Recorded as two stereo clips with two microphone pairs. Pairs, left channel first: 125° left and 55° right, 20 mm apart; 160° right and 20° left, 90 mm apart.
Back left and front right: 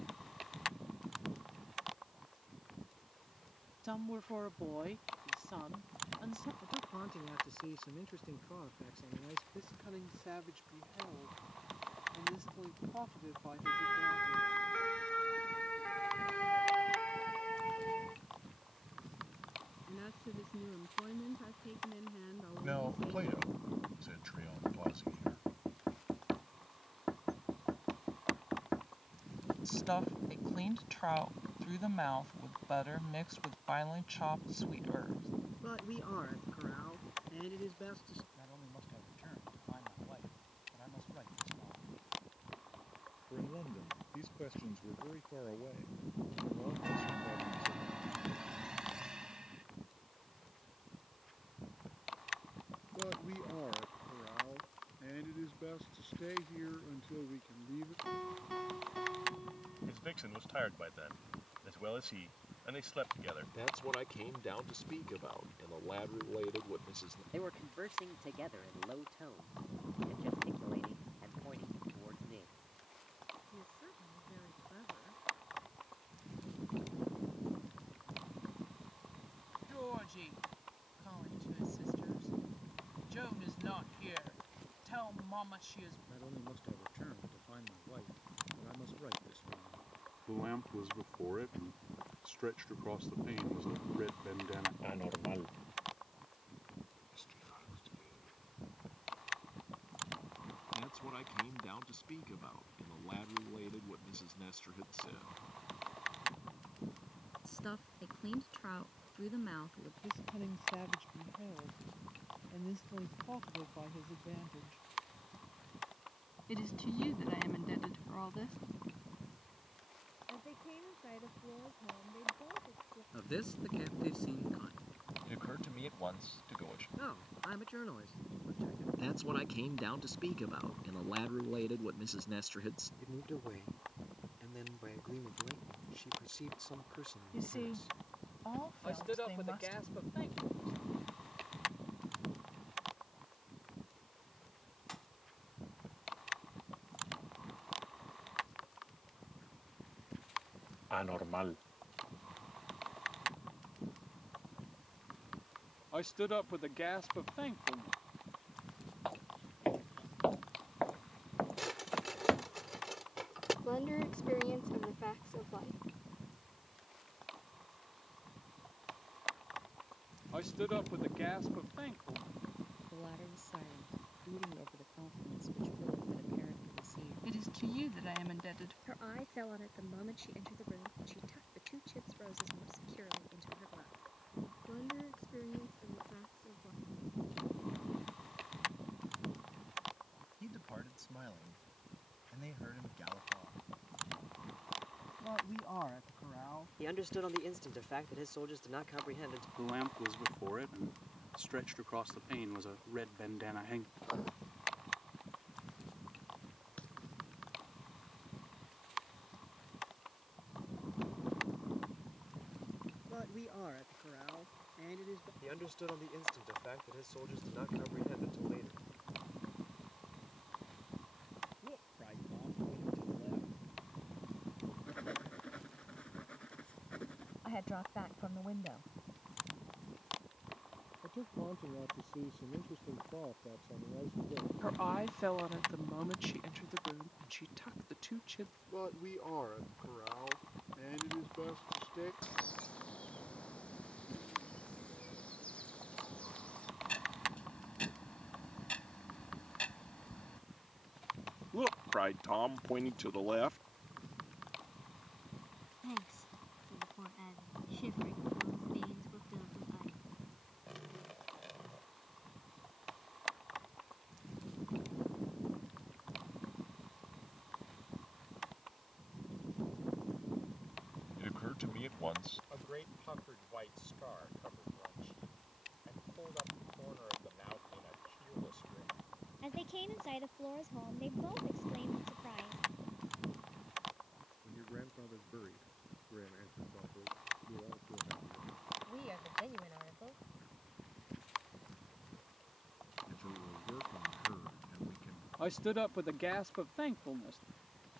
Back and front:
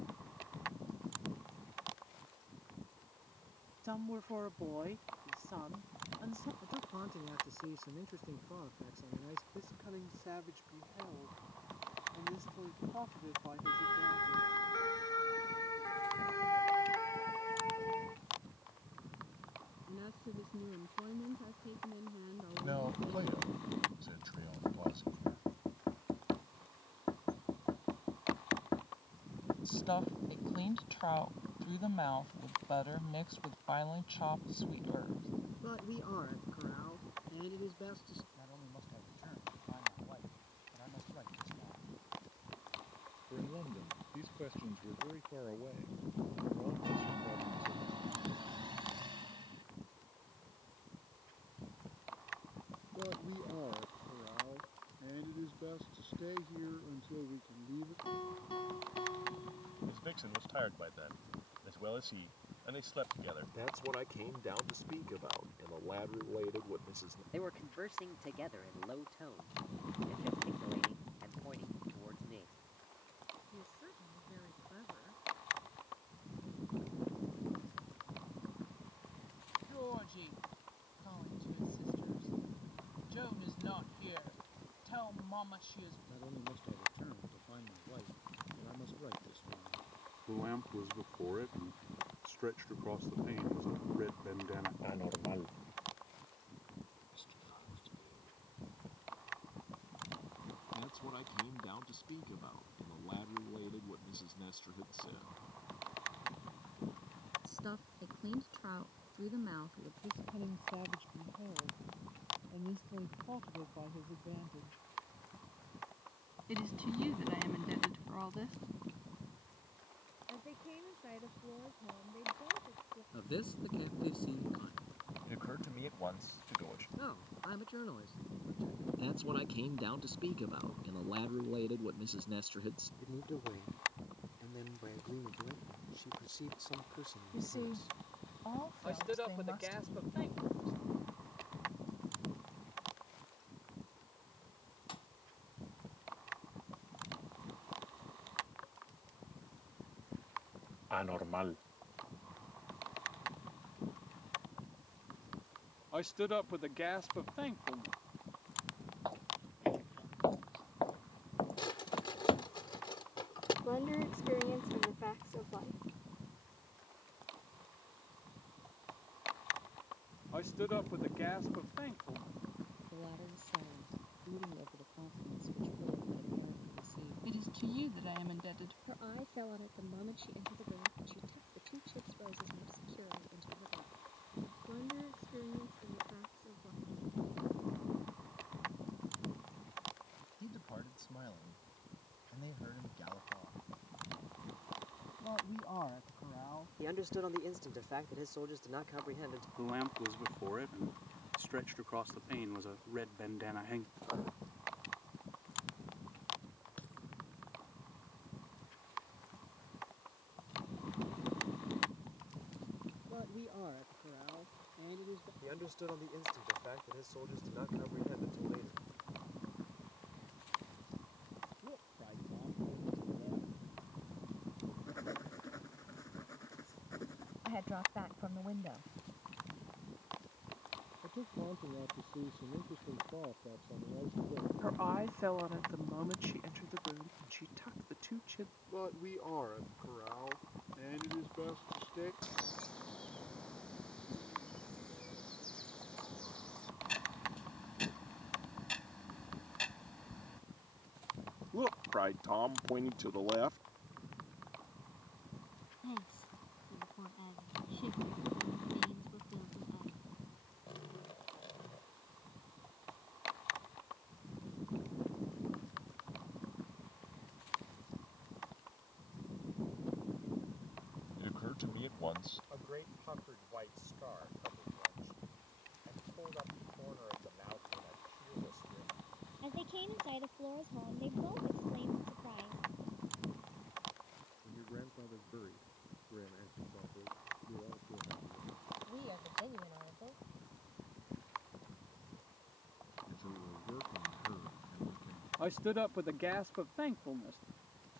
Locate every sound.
3.8 s a woman speaking: 10° right
6.6 s a man speaking: 75° left
9.5 s a woman speaking: 20° right
13.7 s a siren: 170° left; by 18.1 s 140° left
19.9 s a woman speaking: 50° left
22.6 s a man speaking: 5° right
24.6 s knocking: 140° right
29.6 s a woman speaking: 160° right
35.6 s a man speaking: 170° left
38.4 s a man speaking: 160° left
43.3 s a man speaking: 95° left
46.8 s a chime: 5° right
52.9 s a man speaking: 45° left
58.0 s a piano: 155° right
59.9 s a man speaking: 5° right
63.5 s a man speaking: 75° left
67.3 s a man speaking: 65° right
73.5 s a woman speaking: 105° left
79.7 s a woman speaking: 140° right
86.1 s a man speaking: straight behind
90.3 s a man speaking: 30° right
94.8 s a man speaking: 145° left
97.1 s whispering: 165° right
100.7 s a man speaking: 170° left
107.5 s a woman speaking: 60° left
110.0 s a woman speaking: 20° left
116.5 s a woman speaking: 95° left
120.3 s a woman speaking: 100° left
123.1 s a man speaking: 175° right
125.2 s a man speaking: 140° left
127.0 s a man speaking: 170° left
129.0 s a man speaking: 25° left
133.0 s a man speaking: 175° right
137.3 s a woman speaking: 155° left
138.8 s a man speaking: 100° left
144.9 s a pop: 160° right
150.9 s a man speaking: 90° left
155.9 s a man speaking: 100° left
159.1 s footsteps: 50° left; by 162.5 s 170° right
161.6 s a drawer: 135° right
163.7 s a woman speaking: 140° left
170.3 s a man speaking: 110° right
172.9 s a woman speaking: 35° left
177.2 s a woman speaking: 15° left
178.9 s a woman speaking: 25° left
184.6 s a woman speaking: 75° left
190.4 s a man speaking: 135° right
195.2 s a man speaking: 175° left
196.8 s a man speaking: 60° left
199.6 s a man speaking: 40° right
204.0 s writing: 90° left
206.8 s a dropped coin: 125° left
213.1 s a man speaking: 25° left
215.4 s a man speaking: 60° left
221.6 s a man speaking: 50° left
224.9 s writing: 145° left
227.4 s a woman speaking: 85° left
231.0 s a man speaking: 40° left
234.6 s a woman speaking: 30° left
238.7 s a man speaking: 130° left
242.2 s a bird: 120° left
246.8 s ticking: 120° left
251.5 s a man speaking: 15° left
255.8 s a woman speaking: 150° right
260.7 s dripping: 150° right
271.2 s a man speaking: 175° left
272.5 s a man speaking: 70° left
279.4 s a woman speaking: 40° left
284.4 s a man speaking: 160° left
288.9 s a woman speaking: 5° right
293.1 s a man speaking: 170° left
295.4 s a man speaking: 65° left